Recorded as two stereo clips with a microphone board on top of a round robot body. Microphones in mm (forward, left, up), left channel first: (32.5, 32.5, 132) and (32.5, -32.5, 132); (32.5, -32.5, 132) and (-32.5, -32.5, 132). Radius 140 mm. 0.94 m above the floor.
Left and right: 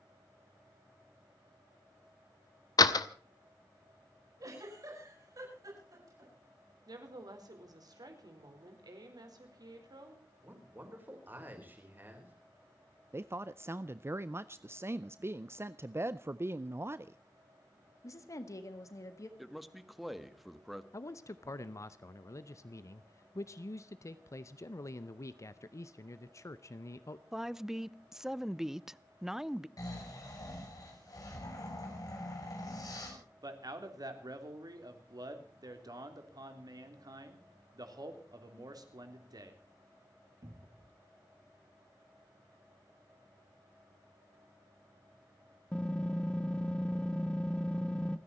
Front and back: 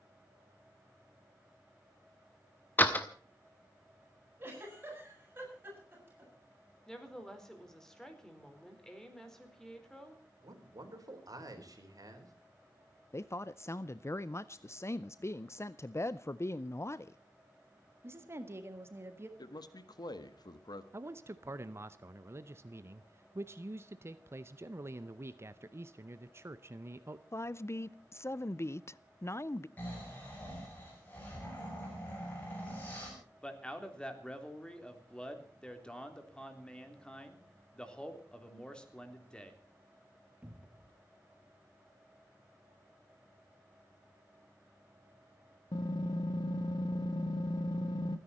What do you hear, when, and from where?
2.8 s a door slam: 65° left, 1.0 m
4.4 s a giggle: 120° right, 8.5 m
6.9 s a woman speaking: 80° right, 4.5 m
10.4 s a man speaking: 150° right, 4 m
13.1 s a woman speaking: 45° right, 0.6 m
18.0 s a woman speaking: 130° left, 1.8 m
19.4 s a man speaking: straight ahead, 1.6 m
20.9 s a man speaking: 130° left, 0.7 m
27.3 s a woman speaking: 10° right, 0.7 m
29.8 s snoring: 65° left, 7 m
33.4 s a man speaking: 75° right, 3.5 m
40.4 s a cupboard door: 110° right, 2.5 m
45.7 s typing on a keyboard: 15° left, 0.7 m